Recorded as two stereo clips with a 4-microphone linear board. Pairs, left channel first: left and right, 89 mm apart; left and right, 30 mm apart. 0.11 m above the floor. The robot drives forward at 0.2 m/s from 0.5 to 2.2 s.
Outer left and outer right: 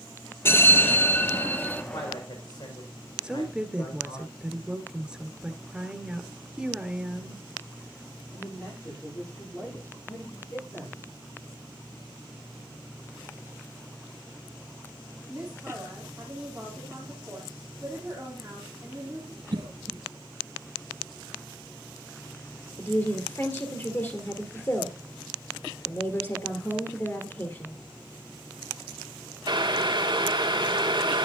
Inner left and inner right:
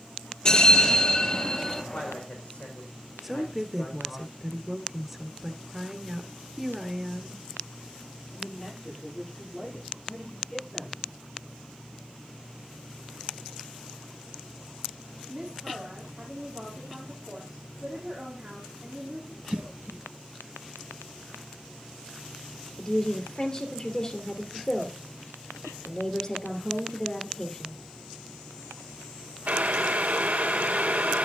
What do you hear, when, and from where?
0.5 s a bell: 30° left (ahead or behind), 0.7 m; by 1.8 s 20° left (ahead or behind), 0.9 m
1.9 s a man speaking: 60° left (ahead or behind), 6 m; by 4.2 s 55° left (ahead or behind), 6 m
3.2 s a woman speaking: 10° right (ahead or behind), 1.5 m
8.3 s a man speaking: 40° left (ahead or behind), 8 m
15.3 s a woman speaking: 5° right (ahead or behind), 4 m
19.5 s a cough: 60° right (ahead or behind), 2.5 m
22.8 s a woman speaking: 30° left (ahead or behind), 3 m
29.5 s boiling: 55° right (ahead or behind), 2.5 m